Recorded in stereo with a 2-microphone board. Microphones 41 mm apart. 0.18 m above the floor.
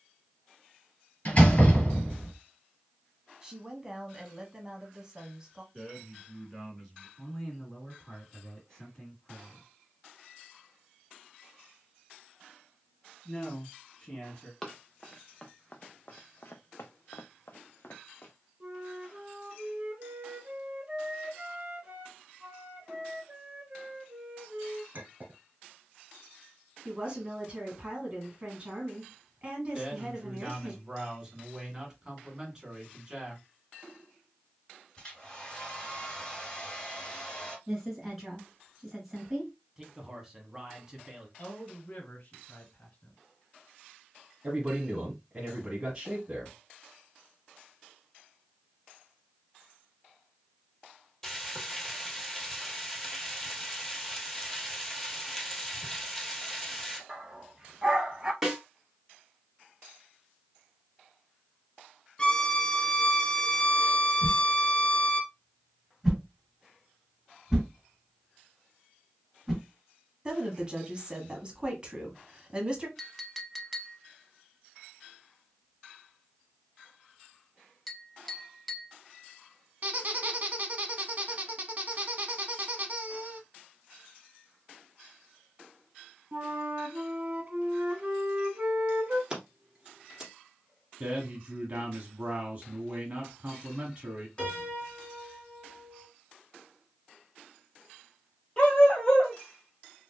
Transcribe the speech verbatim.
She went down and let them out of the sun, scalding. Instead, he drew down his. Only in the lower part of it something quivered. "No," she answered. He was a military pilot in the French army and is the head of an airplane. He drew down his brows in a way not complimentary to Jack. "This is Edra," she said simply. "Take the horse and ride to failure." "Oh, the river," she cried passionately. Everybody knew him, and everybody got shaved there. Seven of the judges said that was quite true, and Mister Instead, he drew down his brows in a way not complimentary.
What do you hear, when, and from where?
1.2 s a door slam: 35° left (ahead or behind), 2 m
3.4 s a woman speaking: 15° right (ahead or behind), 1.0 m
5.7 s a man speaking: 5° left (ahead or behind), 2 m
7.2 s a man speaking: 10° left (ahead or behind), 2.5 m
13.2 s a man speaking: 20° left (ahead or behind), 1.5 m
14.6 s running footsteps: 5° left (ahead or behind), 1.2 m; by 18.3 s 55° left (ahead or behind), 1.2 m
18.6 s a flute: 30° right (ahead or behind), 1.4 m
24.9 s a clink: 50° right (ahead or behind), 1.3 m
26.9 s a woman speaking: 30° right (ahead or behind), 1.9 m
29.7 s a man speaking: 15° right (ahead or behind), 2.0 m
35.0 s a hair dryer: 15° left (ahead or behind), 2.5 m
37.7 s a woman speaking: 5° right (ahead or behind), 1.5 m
39.8 s a man speaking: 15° right (ahead or behind), 1.3 m
41.4 s a man speaking: 40° left (ahead or behind), 1.7 m
44.4 s a man speaking: 20° right (ahead or behind), 1.3 m
51.2 s frying: 10° left (ahead or behind), 1.7 m
57.1 s a dog barking: 20° right (ahead or behind), 0.7 m
58.4 s a snare drum: 5° right (ahead or behind), 1.9 m
62.2 s a violin: 20° left (ahead or behind), 0.6 m
64.2 s a whoosh: 5° right (ahead or behind), 2.5 m
70.2 s a woman speaking: 25° right (ahead or behind), 1.1 m
73.0 s a clink: 5° left (ahead or behind), 0.6 m
79.8 s a squeak: 40° right (ahead or behind), 0.8 m
86.3 s a flute: 40° right (ahead or behind), 0.8 m
89.3 s scissors: 20° right (ahead or behind), 1.7 m
91.0 s a man speaking: 30° right (ahead or behind), 1.1 m
94.4 s a piano: 25° left (ahead or behind), 2.5 m
98.6 s a dog barking: 25° left (ahead or behind), 1.9 m